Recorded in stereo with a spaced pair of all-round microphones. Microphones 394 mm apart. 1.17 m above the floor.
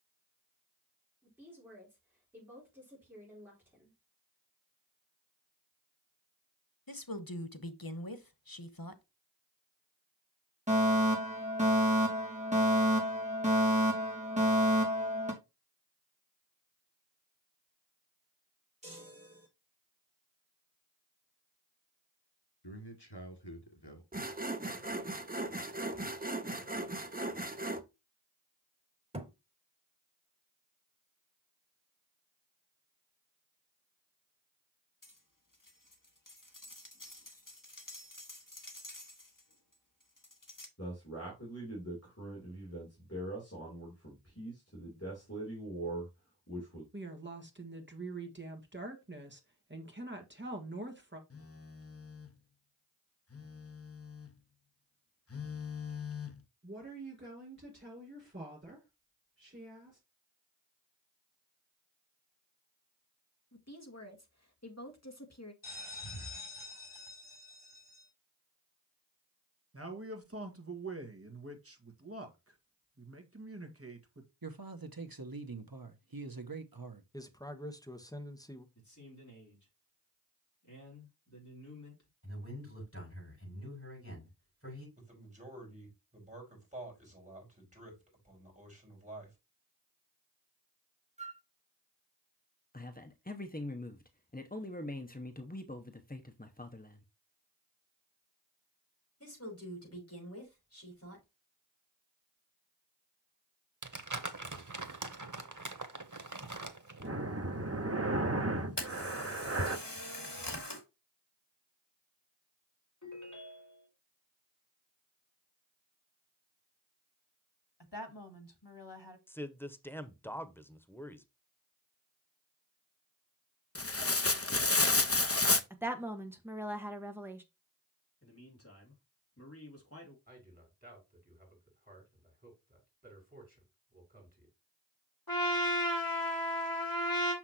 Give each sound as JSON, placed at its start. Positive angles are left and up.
{"t": 1.2, "sound": "a woman speaking", "side_deg": -5, "distance_m": 4.0}
{"t": 6.9, "sound": "a woman speaking", "side_deg": 60, "distance_m": 1.0}
{"t": 10.7, "sound": "a fire alarm", "side_deg": -15, "distance_m": 3.0}
{"t": 18.8, "sound": "a chime", "side_deg": -15, "distance_m": 4.5}
{"t": 22.6, "sound": "a man speaking", "side_deg": 80, "distance_m": 2.5}
{"t": 24.1, "sound": "sawing", "side_deg": -20, "distance_m": 0.8}
{"t": 29.1, "sound": "a thud", "side_deg": -15, "distance_m": 1.0}
{"t": 35.0, "sound": "cutlery clinking", "side_deg": 50, "distance_m": 1.2}
{"t": 40.8, "sound": "a man speaking", "side_deg": 35, "distance_m": 3.0}
{"t": 46.9, "sound": "a woman speaking", "side_deg": -25, "distance_m": 1.6}
{"t": 51.3, "sound": "a phone buzzing", "side_deg": 35, "distance_m": 0.6}
{"t": 56.6, "sound": "a woman speaking", "side_deg": -25, "distance_m": 5.0}
{"t": 63.5, "sound": "a woman speaking", "side_deg": 40, "distance_m": 1.7}
{"t": 65.6, "sound": "a bell", "side_deg": 80, "distance_m": 3.5}
{"t": 69.7, "sound": "a man speaking", "side_deg": -35, "distance_m": 1.6}
{"t": 74.4, "sound": "a man speaking", "side_deg": -60, "distance_m": 1.1}
{"t": 77.1, "sound": "a man speaking", "side_deg": 10, "distance_m": 1.1}
{"t": 78.8, "sound": "a man speaking", "side_deg": 45, "distance_m": 3.5}
{"t": 82.2, "sound": "a man speaking", "side_deg": 30, "distance_m": 6.5}
{"t": 85.0, "sound": "a man speaking", "side_deg": -15, "distance_m": 5.0}
{"t": 91.2, "sound": "a flute", "side_deg": -15, "distance_m": 0.8}
{"t": 92.7, "sound": "a man speaking", "side_deg": 20, "distance_m": 0.7}
{"t": 99.2, "sound": "a woman speaking", "side_deg": 35, "distance_m": 5.5}
{"t": 103.8, "sound": "crumpling", "side_deg": -45, "distance_m": 0.9}
{"t": 107.0, "sound": "breathing", "side_deg": -35, "distance_m": 0.9}
{"t": 108.8, "sound": "a camera shutter", "side_deg": 85, "distance_m": 2.0}
{"t": 113.0, "sound": "a ringtone", "side_deg": 45, "distance_m": 2.5}
{"t": 117.8, "sound": "a woman speaking", "side_deg": 80, "distance_m": 1.8}
{"t": 119.3, "sound": "a man speaking", "side_deg": 5, "distance_m": 0.7}
{"t": 123.8, "sound": "tearing paper", "side_deg": 35, "distance_m": 0.6}
{"t": 125.7, "sound": "a woman speaking", "side_deg": -5, "distance_m": 1.1}
{"t": 128.2, "sound": "a man speaking", "side_deg": 35, "distance_m": 2.5}
{"t": 130.3, "sound": "a man speaking", "side_deg": -20, "distance_m": 5.5}
{"t": 135.3, "sound": "a trumpet", "side_deg": 55, "distance_m": 2.0}